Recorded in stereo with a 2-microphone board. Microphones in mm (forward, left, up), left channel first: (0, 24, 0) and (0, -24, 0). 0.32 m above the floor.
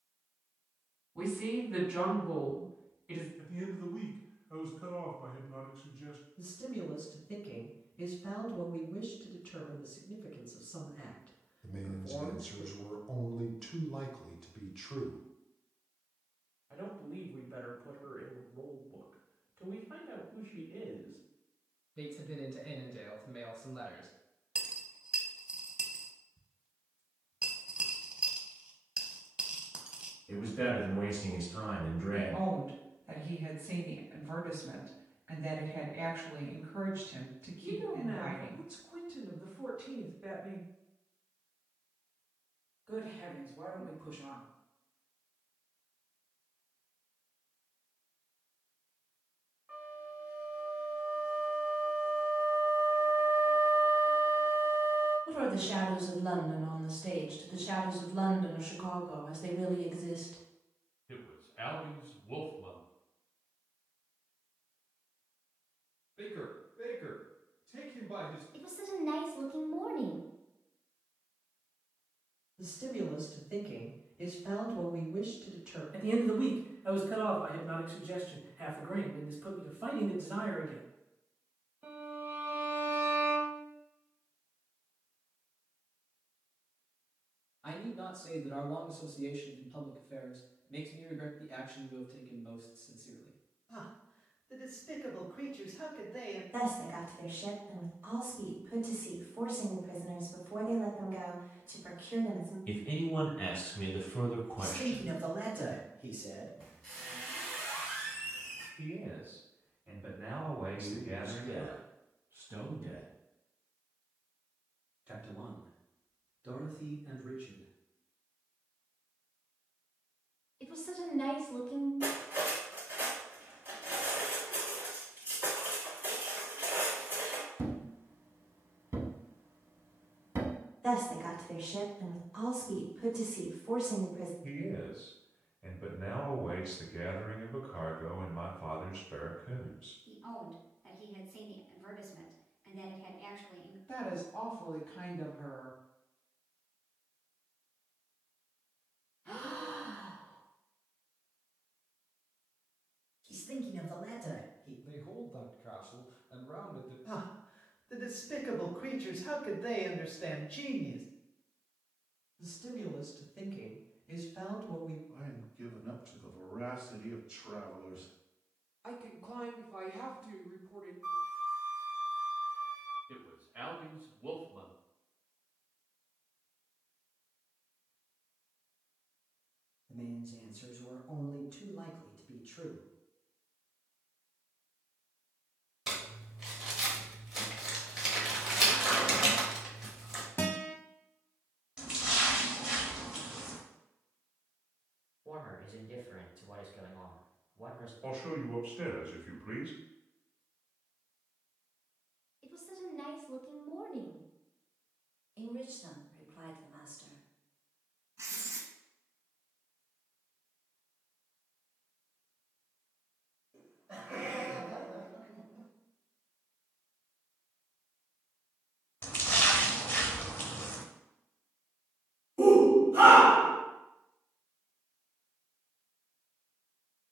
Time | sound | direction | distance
1.1 | a woman speaking | 15° right (ahead or behind) | 2 m
3.4 | a man speaking | 5° right (ahead or behind) | 1.5 m
6.4 | a man speaking | 25° left (ahead or behind) | 1.7 m
11.6 | a man speaking | 5° left (ahead or behind) | 0.9 m
16.7 | a woman speaking | 45° right (ahead or behind) | 1.4 m
22.0 | a man speaking | 10° left (ahead or behind) | 1.4 m
24.6 | a dropped coin | 20° right (ahead or behind) | 0.6 m
30.3 | a man speaking | 5° right (ahead or behind) | 1.9 m
32.1 | a woman speaking | 55° right (ahead or behind) | 1.5 m
37.6 | a woman speaking | 20° right (ahead or behind) | 1.7 m
42.9 | a woman speaking | 30° right (ahead or behind) | 1.6 m
49.7 | a flute | 25° right (ahead or behind) | 1.2 m
55.3 | a woman speaking | 15° right (ahead or behind) | 1.2 m
61.1 | a man speaking | 35° left (ahead or behind) | 1.1 m
66.2 | a man speaking | centre (ahead or behind) | 2 m
68.5 | a woman speaking | 20° right (ahead or behind) | 0.9 m
72.6 | a man speaking | 20° right (ahead or behind) | 1.8 m
75.9 | a man speaking | 30° right (ahead or behind) | 1.3 m
81.8 | a violin | 40° right (ahead or behind) | 0.7 m
87.6 | a man speaking | 15° left (ahead or behind) | 1.9 m
93.7 | a man speaking | 15° left (ahead or behind) | 1.1 m
96.5 | a woman speaking | 40° right (ahead or behind) | 1.8 m
102.7 | a man speaking | 25° left (ahead or behind) | 1.2 m
104.6 | a man speaking | 35° right (ahead or behind) | 1.3 m
106.6 | a squeak | 10° left (ahead or behind) | 2 m
108.8 | a man speaking | 40° right (ahead or behind) | 2 m
110.8 | a man speaking | 55° right (ahead or behind) | 1.5 m
115.1 | a man speaking | 25° right (ahead or behind) | 1.7 m
120.6 | a woman speaking | 20° left (ahead or behind) | 0.9 m
122.0 | cutlery clinking | 35° right (ahead or behind) | 1.8 m
127.6 | a thud | 55° right (ahead or behind) | 0.6 m
130.8 | a woman speaking | 10° right (ahead or behind) | 1.0 m
134.4 | a man speaking | 5° left (ahead or behind) | 1.2 m
140.1 | a woman speaking | 5° left (ahead or behind) | 2.0 m
143.9 | a woman speaking | 15° left (ahead or behind) | 2 m
149.2 | a gasp | 25° left (ahead or behind) | 2 m
153.2 | a man speaking | 5° left (ahead or behind) | 2.0 m
154.8 | a man speaking | 25° left (ahead or behind) | 0.9 m
157.1 | a man speaking | 10° left (ahead or behind) | 0.9 m
162.4 | a man speaking | 5° left (ahead or behind) | 1.6 m
165.1 | a man speaking | 10° right (ahead or behind) | 1.5 m
168.8 | a woman speaking | 15° right (ahead or behind) | 1.0 m
171.0 | a flute | 5° right (ahead or behind) | 0.7 m
173.1 | a man speaking | 30° right (ahead or behind) | 1.1 m
179.9 | a man speaking | 20° left (ahead or behind) | 1.6 m
185.9 | crumpling | 5° right (ahead or behind) | 1.1 m
190.4 | a guitar | 45° left (ahead or behind) | 0.5 m
191.8 | a splash | 10° right (ahead or behind) | 1.5 m
195.2 | a man speaking | 25° right (ahead or behind) | 1.2 m
198.0 | a man speaking | 20° right (ahead or behind) | 1.0 m
202.4 | a woman speaking | 15° left (ahead or behind) | 0.8 m
205.4 | a woman speaking | 30° right (ahead or behind) | 1.1 m
208.2 | writing | 80° right | 0.6 m
213.5 | laughter | 25° right (ahead or behind) | 1.0 m
219.0 | a splash | 40° left (ahead or behind) | 0.7 m
222.4 | a shout | 45° right (ahead or behind) | 1.3 m